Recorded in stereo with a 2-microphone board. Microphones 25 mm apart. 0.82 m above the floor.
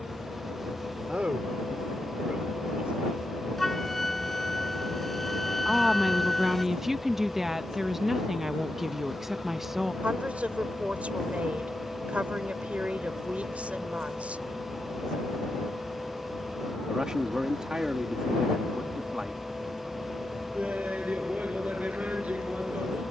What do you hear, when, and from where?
1.1 s a man speaking: 70° right (ahead or behind); by 2.9 s 50° right (ahead or behind)
3.6 s a flute: 10° left (ahead or behind)
5.7 s a woman speaking: 15° right (ahead or behind)
10.0 s a woman speaking: 70° right (ahead or behind)
16.9 s a man speaking: 35° right (ahead or behind)
20.5 s laughter: 85° right